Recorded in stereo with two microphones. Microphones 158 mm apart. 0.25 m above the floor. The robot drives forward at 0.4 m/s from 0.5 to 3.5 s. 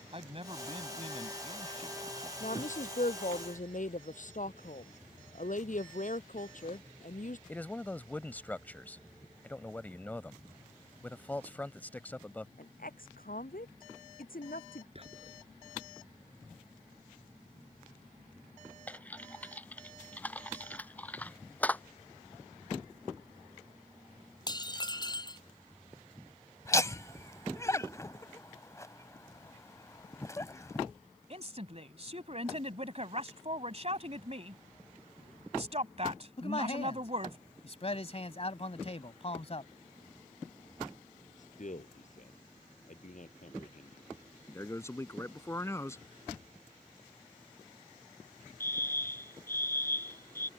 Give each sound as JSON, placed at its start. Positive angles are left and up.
{"t": 0.1, "sound": "a man speaking", "side_deg": -40}
{"t": 2.4, "sound": "a woman speaking", "side_deg": 60}
{"t": 7.5, "sound": "a man speaking", "side_deg": 10}
{"t": 12.6, "sound": "a woman speaking", "side_deg": 75}
{"t": 14.9, "sound": "whispering", "side_deg": -45}
{"t": 18.9, "sound": "typing on a keyboard", "side_deg": 10}
{"t": 24.5, "sound": "dishes clattering", "side_deg": 30}
{"t": 26.6, "sound": "laughter", "side_deg": 20}
{"t": 31.3, "sound": "a woman speaking", "side_deg": -45}
{"t": 36.4, "sound": "a man speaking", "side_deg": 45}
{"t": 41.4, "sound": "a man speaking", "side_deg": 60}
{"t": 44.5, "sound": "a man speaking", "side_deg": 20}
{"t": 48.6, "sound": "a fire alarm", "side_deg": 80}